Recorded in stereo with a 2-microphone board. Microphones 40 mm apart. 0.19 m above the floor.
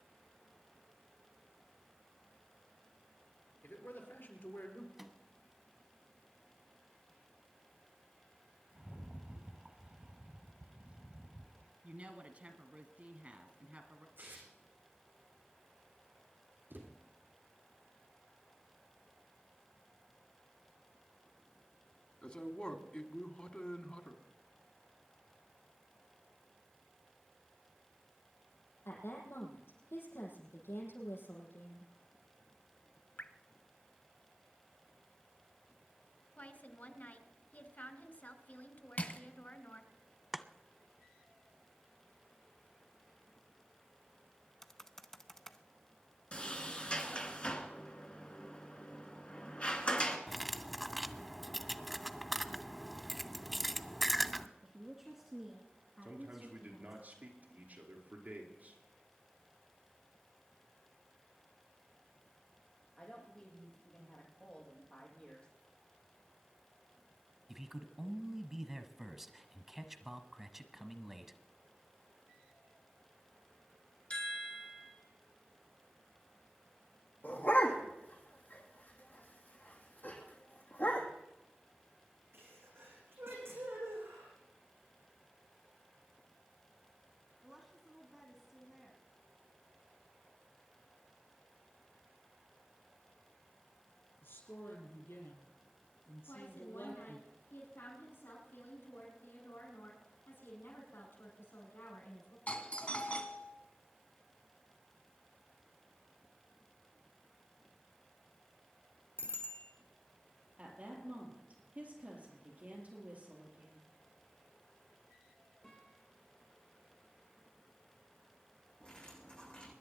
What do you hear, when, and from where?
3.6 s a man speaking: 60° left (ahead or behind), 4.5 m
5.0 s a microwave: 10° right (ahead or behind), 0.9 m
8.8 s a rattle: 25° right (ahead or behind), 1.4 m
11.8 s a woman speaking: 35° right (ahead or behind), 1.5 m
14.2 s tearing paper: 60° right (ahead or behind), 4.5 m
16.7 s a thud: 60° right (ahead or behind), 3 m
22.2 s a man speaking: 30° left (ahead or behind), 1.6 m
28.9 s a woman speaking: 75° left (ahead or behind), 7 m
33.2 s dripping: 55° left (ahead or behind), 0.8 m
36.4 s a woman speaking: 50° left (ahead or behind), 1.8 m
39.0 s crushing: 40° left (ahead or behind), 1.6 m
40.3 s chopping: centre (ahead or behind), 0.6 m
44.6 s typing on a keyboard: 10° left (ahead or behind), 0.8 m
46.3 s a sliding door: 30° left (ahead or behind), 1.9 m
50.3 s cutlery clinking: 5° left (ahead or behind), 0.6 m
54.6 s a woman speaking: 10° right (ahead or behind), 1.9 m
56.0 s a man speaking: 45° right (ahead or behind), 3.5 m
63.0 s a woman speaking: 25° left (ahead or behind), 6.5 m
67.5 s a man speaking: 10° right (ahead or behind), 1.1 m
74.1 s a chime: 25° left (ahead or behind), 3 m
77.2 s a dog barking: 45° left (ahead or behind), 3 m
82.3 s a sneeze: 80° right, 10 m
87.4 s a woman speaking: 5° right (ahead or behind), 2 m
94.2 s a woman speaking: 75° left (ahead or behind), 4.5 m
96.3 s a woman speaking: 80° left, 7 m
102.5 s a doorbell: 35° left (ahead or behind), 2 m
109.2 s a bicycle bell: 70° left (ahead or behind), 4 m
110.6 s a woman speaking: 35° right (ahead or behind), 4.5 m
115.6 s a guitar: 10° left (ahead or behind), 7 m
118.8 s cutlery clinking: 25° left (ahead or behind), 7 m